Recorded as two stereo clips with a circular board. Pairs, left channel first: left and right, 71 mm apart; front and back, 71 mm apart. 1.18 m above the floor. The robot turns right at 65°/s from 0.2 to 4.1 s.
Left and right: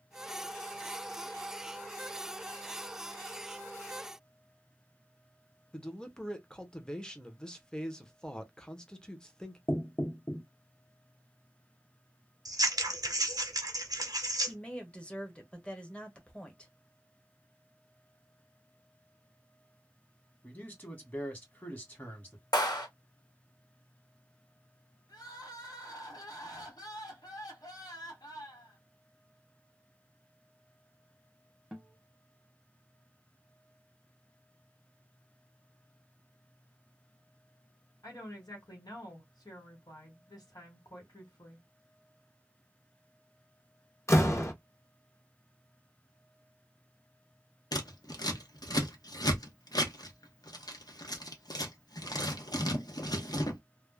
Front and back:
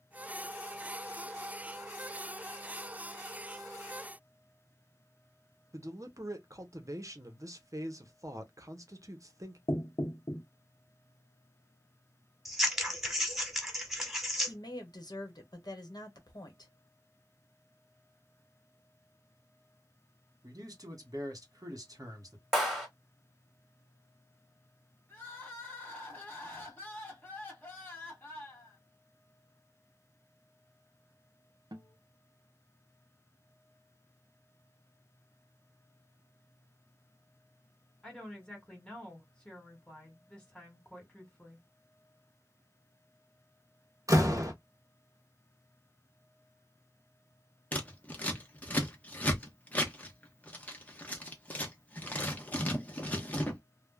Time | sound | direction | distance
5.7 | a man speaking | 165° left | 0.7 m
9.7 | knocking | 40° left | 0.7 m
12.4 | scissors | 95° right | 0.7 m
14.5 | a woman speaking | 15° left | 0.9 m
20.4 | a man speaking | 150° left | 1.2 m
22.5 | a clap | 90° left | 1.4 m
25.1 | crying | 65° left | 1.2 m
31.7 | a guitar | 175° right | 0.7 m
38.0 | a woman speaking | 75° left | 1.5 m
44.1 | a door slam | 140° left | 0.8 m
47.7 | scissors | 70° left | 0.7 m